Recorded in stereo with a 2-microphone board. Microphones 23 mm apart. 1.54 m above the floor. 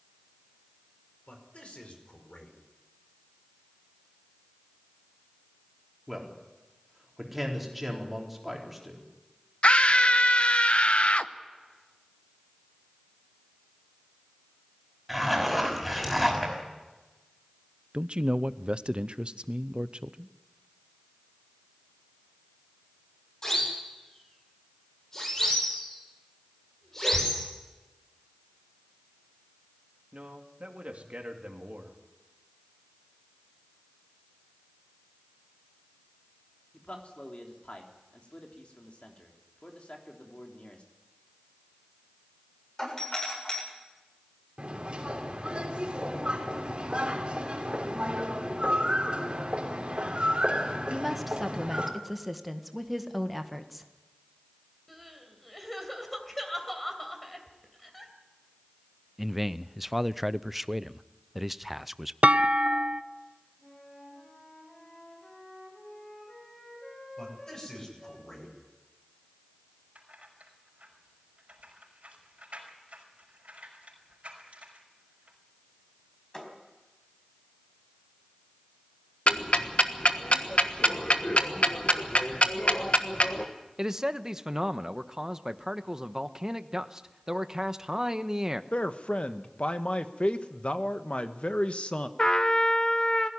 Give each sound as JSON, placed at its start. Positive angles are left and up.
{"t": 1.3, "sound": "a man speaking", "side_deg": 70, "distance_m": 5.0}
{"t": 6.1, "sound": "a man speaking", "side_deg": -5, "distance_m": 4.0}
{"t": 9.6, "sound": "a scream", "side_deg": 65, "distance_m": 0.9}
{"t": 15.1, "sound": "a zipper", "side_deg": 0, "distance_m": 5.5}
{"t": 17.9, "sound": "a man speaking", "side_deg": -55, "distance_m": 0.7}
{"t": 23.4, "sound": "a siren", "side_deg": 30, "distance_m": 6.5}
{"t": 30.1, "sound": "a man speaking", "side_deg": -80, "distance_m": 3.0}
{"t": 36.7, "sound": "a man speaking", "side_deg": 65, "distance_m": 3.5}
{"t": 42.8, "sound": "a doorbell", "side_deg": 35, "distance_m": 7.5}
{"t": 44.6, "sound": "a bird", "side_deg": -55, "distance_m": 3.5}
{"t": 50.9, "sound": "a woman speaking", "side_deg": -5, "distance_m": 1.6}
{"t": 54.9, "sound": "crying", "side_deg": 5, "distance_m": 3.0}
{"t": 59.2, "sound": "a man speaking", "side_deg": -10, "distance_m": 0.6}
{"t": 62.2, "sound": "a clunk", "side_deg": -75, "distance_m": 0.6}
{"t": 63.6, "sound": "a flute", "side_deg": 50, "distance_m": 8.0}
{"t": 67.2, "sound": "a man speaking", "side_deg": 30, "distance_m": 8.5}
{"t": 70.0, "sound": "keys jangling", "side_deg": -75, "distance_m": 5.5}
{"t": 76.3, "sound": "a thud", "side_deg": 30, "distance_m": 4.5}
{"t": 79.3, "sound": "ticking", "side_deg": 70, "distance_m": 1.3}
{"t": 83.8, "sound": "a man speaking", "side_deg": -25, "distance_m": 1.0}
{"t": 88.7, "sound": "a man speaking", "side_deg": 65, "distance_m": 1.2}
{"t": 92.2, "sound": "a trumpet", "side_deg": 35, "distance_m": 0.8}